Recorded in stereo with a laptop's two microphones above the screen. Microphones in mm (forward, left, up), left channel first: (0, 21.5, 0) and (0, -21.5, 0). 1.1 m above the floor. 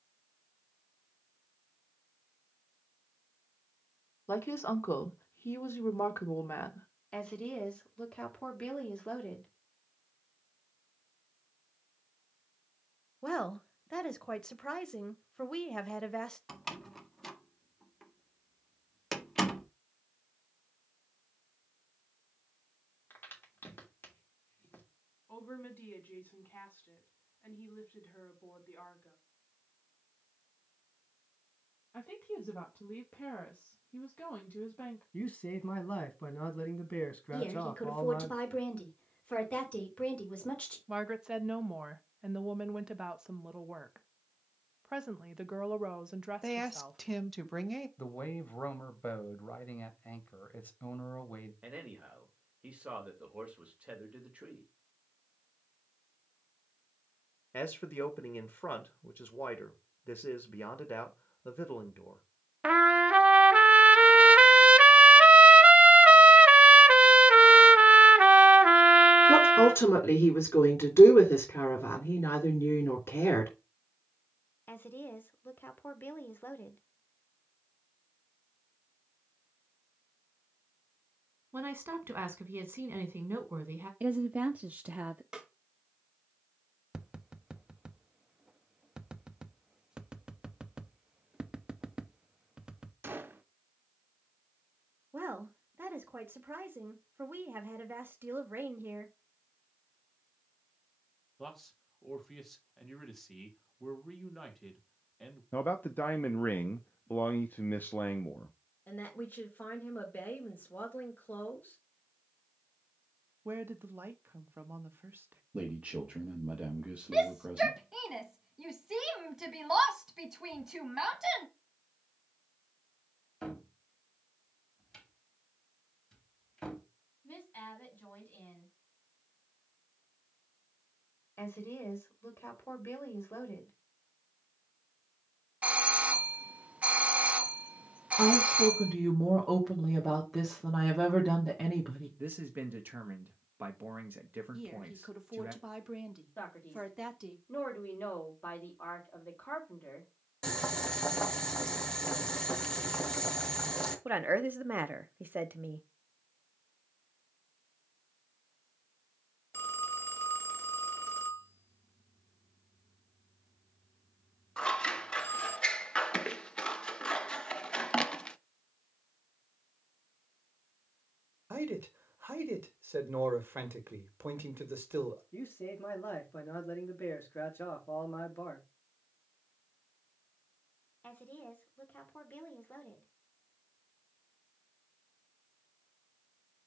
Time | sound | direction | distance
4.3 | a woman speaking | 75° left (ahead or behind) | 1.3 m
7.1 | a woman speaking | 25° left (ahead or behind) | 3 m
13.2 | a woman speaking | 15° left (ahead or behind) | 0.6 m
16.5 | a door slam | 5° left (ahead or behind) | 1.6 m
23.1 | a crack | 55° left (ahead or behind) | 3 m
25.3 | a woman speaking | 50° left (ahead or behind) | 4 m
31.9 | a woman speaking | 45° left (ahead or behind) | 1.7 m
35.1 | a man speaking | 40° left (ahead or behind) | 1.0 m
37.3 | a woman speaking | 30° left (ahead or behind) | 3 m
40.9 | a woman speaking | 20° right (ahead or behind) | 1.1 m
46.4 | a woman speaking | centre (ahead or behind) | 1.1 m
48.0 | a man speaking | 45° left (ahead or behind) | 1.0 m
51.6 | a man speaking | 30° right (ahead or behind) | 2.5 m
57.5 | a man speaking | 60° left (ahead or behind) | 0.8 m
62.6 | a trumpet | 30° right (ahead or behind) | 0.6 m
69.3 | a woman speaking | 75° left (ahead or behind) | 3 m
74.7 | a woman speaking | 55° left (ahead or behind) | 1.0 m
81.5 | a woman speaking | 65° right (ahead or behind) | 1.6 m
84.0 | a woman speaking | 40° right (ahead or behind) | 0.5 m
85.3 | a snare drum | 20° right (ahead or behind) | 2.5 m
86.9 | tapping | 20° right (ahead or behind) | 0.6 m
93.0 | a gunshot | 60° right (ahead or behind) | 0.8 m
95.1 | a woman speaking | 55° right (ahead or behind) | 1.6 m
101.4 | a man speaking | 5° left (ahead or behind) | 2.5 m
105.5 | a man speaking | 45° left (ahead or behind) | 0.7 m
108.9 | a woman speaking | 45° left (ahead or behind) | 3.5 m
113.5 | a woman speaking | 60° right (ahead or behind) | 1.2 m
115.5 | a man speaking | 30° right (ahead or behind) | 1.6 m
117.1 | a shout | 10° right (ahead or behind) | 2 m
123.4 | a cupboard door | 15° left (ahead or behind) | 3.5 m
127.2 | a woman speaking | 45° left (ahead or behind) | 4.5 m
131.4 | a woman speaking | 90° left | 2.5 m
135.6 | a doorbell | 30° right (ahead or behind) | 0.5 m
138.2 | a woman speaking | centre (ahead or behind) | 2.5 m
142.2 | a man speaking | 50° right (ahead or behind) | 1.2 m
144.5 | a woman speaking | 15° right (ahead or behind) | 2 m
146.4 | a man speaking | 45° left (ahead or behind) | 4 m
150.4 | boiling | 20° left (ahead or behind) | 2.5 m
154.1 | a woman speaking | 50° right (ahead or behind) | 0.7 m
159.5 | a phone ringing | 70° left (ahead or behind) | 1.3 m
164.6 | scissors | 20° left (ahead or behind) | 0.6 m
171.5 | a man speaking | 65° right (ahead or behind) | 1.5 m
175.3 | a man speaking | 65° left (ahead or behind) | 2.5 m
181.0 | a woman speaking | 40° left (ahead or behind) | 3 m